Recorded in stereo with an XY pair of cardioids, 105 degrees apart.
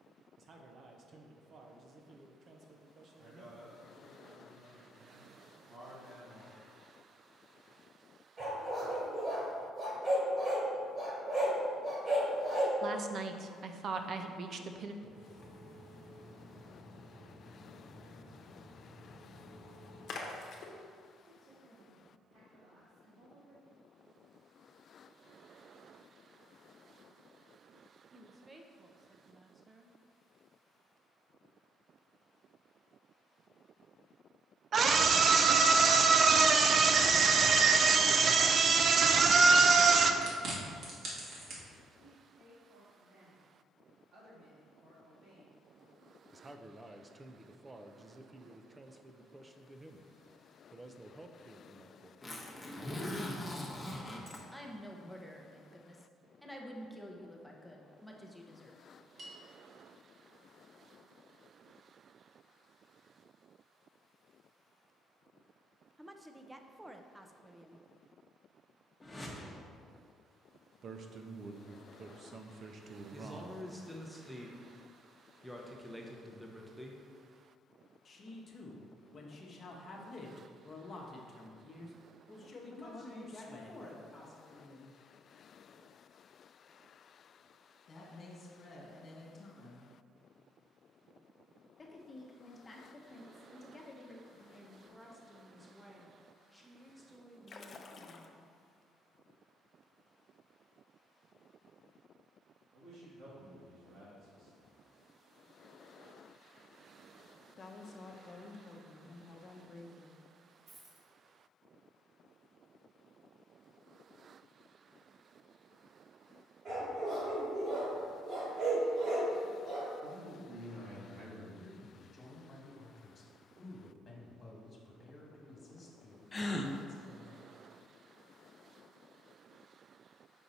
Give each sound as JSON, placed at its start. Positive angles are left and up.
{"t": 0.4, "sound": "a man speaking", "azimuth_deg": -55, "distance_m": 0.7}
{"t": 3.2, "sound": "a man speaking", "azimuth_deg": -40, "distance_m": 1.9}
{"t": 8.4, "sound": "a dog barking", "azimuth_deg": -40, "distance_m": 1.8}
{"t": 12.8, "sound": "a woman speaking", "azimuth_deg": -50, "distance_m": 0.6}
{"t": 15.0, "sound": "a splash", "azimuth_deg": 65, "distance_m": 1.0}
{"t": 21.2, "sound": "a woman speaking", "azimuth_deg": -70, "distance_m": 2.0}
{"t": 28.1, "sound": "a woman speaking", "azimuth_deg": -25, "distance_m": 0.7}
{"t": 34.7, "sound": "a scream", "azimuth_deg": -50, "distance_m": 0.6}
{"t": 40.2, "sound": "chewing", "azimuth_deg": -70, "distance_m": 1.6}
{"t": 42.0, "sound": "a man speaking", "azimuth_deg": -70, "distance_m": 2.0}
{"t": 46.3, "sound": "a man speaking", "azimuth_deg": -20, "distance_m": 0.5}
{"t": 52.2, "sound": "a zipper", "azimuth_deg": 10, "distance_m": 1.0}
{"t": 54.5, "sound": "a woman speaking", "azimuth_deg": 0, "distance_m": 0.7}
{"t": 59.2, "sound": "a bell", "azimuth_deg": -60, "distance_m": 1.7}
{"t": 66.0, "sound": "a woman speaking", "azimuth_deg": -15, "distance_m": 0.5}
{"t": 69.0, "sound": "a whoosh", "azimuth_deg": 10, "distance_m": 1.1}
{"t": 70.8, "sound": "a man speaking", "azimuth_deg": -50, "distance_m": 0.7}
{"t": 73.1, "sound": "a man speaking", "azimuth_deg": -5, "distance_m": 0.9}
{"t": 78.0, "sound": "a man speaking", "azimuth_deg": 40, "distance_m": 1.1}
{"t": 82.7, "sound": "a woman speaking", "azimuth_deg": 30, "distance_m": 1.0}
{"t": 87.9, "sound": "a woman speaking", "azimuth_deg": 40, "distance_m": 1.8}
{"t": 91.8, "sound": "a woman speaking", "azimuth_deg": 25, "distance_m": 1.1}
{"t": 94.3, "sound": "a woman speaking", "azimuth_deg": -5, "distance_m": 1.3}
{"t": 97.5, "sound": "a splash", "azimuth_deg": 40, "distance_m": 0.5}
{"t": 102.7, "sound": "a man speaking", "azimuth_deg": -70, "distance_m": 1.9}
{"t": 107.6, "sound": "a woman speaking", "azimuth_deg": 45, "distance_m": 0.9}
{"t": 110.7, "sound": "a dropped coin", "azimuth_deg": -60, "distance_m": 2.0}
{"t": 116.7, "sound": "a dog barking", "azimuth_deg": -60, "distance_m": 2.0}
{"t": 120.0, "sound": "a man speaking", "azimuth_deg": -60, "distance_m": 1.7}
{"t": 121.6, "sound": "a man speaking", "azimuth_deg": 40, "distance_m": 1.7}
{"t": 126.3, "sound": "a gasp", "azimuth_deg": 25, "distance_m": 0.6}